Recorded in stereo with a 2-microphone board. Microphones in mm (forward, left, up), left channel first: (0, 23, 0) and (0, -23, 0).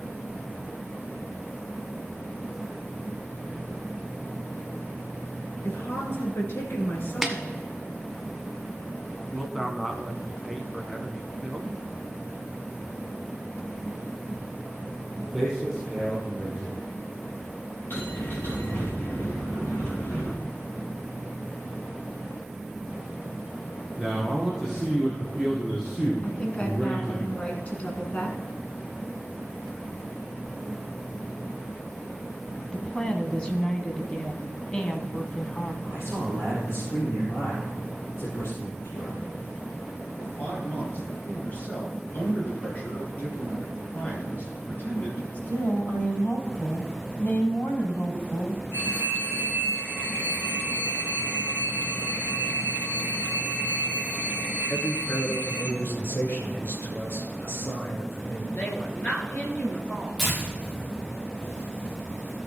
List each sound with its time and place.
5.6 s a woman speaking: 60° left (ahead or behind), 2.5 m
7.2 s a snare drum: 10° right (ahead or behind), 1.4 m
9.3 s a man speaking: centre (ahead or behind), 1.3 m
15.2 s a man speaking: centre (ahead or behind), 4 m
17.9 s a bell: 50° left (ahead or behind), 5 m
24.0 s a man speaking: 15° left (ahead or behind), 2.5 m
26.2 s a woman speaking: 30° left (ahead or behind), 1.7 m
32.7 s a woman speaking: 20° left (ahead or behind), 1.0 m
35.8 s a man speaking: 65° left (ahead or behind), 4 m
40.2 s a man speaking: 40° left (ahead or behind), 4.5 m
45.3 s a woman speaking: 45° left (ahead or behind), 4.5 m
48.7 s a phone ringing: 65° left (ahead or behind), 4 m
54.7 s a man speaking: 60° left (ahead or behind), 3 m
58.5 s a woman speaking: 35° left (ahead or behind), 2.5 m
60.2 s tearing paper: 5° left (ahead or behind), 5 m